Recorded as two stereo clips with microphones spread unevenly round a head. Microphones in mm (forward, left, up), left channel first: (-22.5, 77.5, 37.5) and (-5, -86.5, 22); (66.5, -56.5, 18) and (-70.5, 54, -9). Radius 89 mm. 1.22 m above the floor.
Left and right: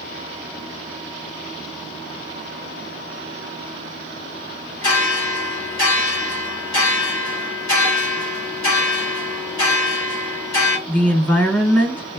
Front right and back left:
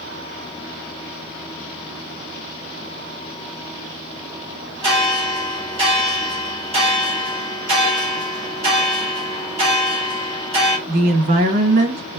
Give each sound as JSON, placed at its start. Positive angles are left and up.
{"t": 4.8, "sound": "a bell", "azimuth_deg": 80, "distance_m": 2.5}
{"t": 10.9, "sound": "a woman speaking", "azimuth_deg": 180, "distance_m": 1.3}